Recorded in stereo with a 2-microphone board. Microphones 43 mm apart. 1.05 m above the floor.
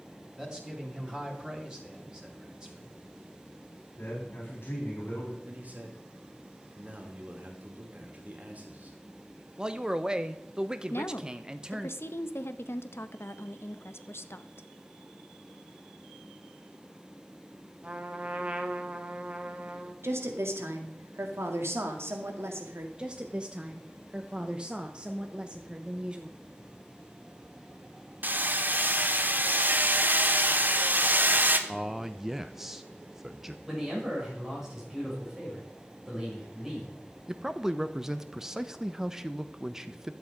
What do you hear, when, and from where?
0.4 s a man speaking: 15° right (ahead or behind), 2.5 m
4.0 s a man speaking: 55° left (ahead or behind), 3.5 m
5.4 s a man speaking: 35° right (ahead or behind), 2.5 m
9.6 s a man speaking: 20° right (ahead or behind), 0.7 m
10.9 s a woman speaking: 70° left (ahead or behind), 0.7 m
17.8 s a trumpet: 30° right (ahead or behind), 1.2 m
20.0 s a woman speaking: 75° right (ahead or behind), 2 m
23.0 s a woman speaking: 20° right (ahead or behind), 0.9 m
28.2 s hammering: 50° right (ahead or behind), 1.1 m
31.7 s a man speaking: 5° right (ahead or behind), 0.6 m
33.7 s a man speaking: 15° right (ahead or behind), 6 m
37.3 s a man speaking: 10° right (ahead or behind), 0.6 m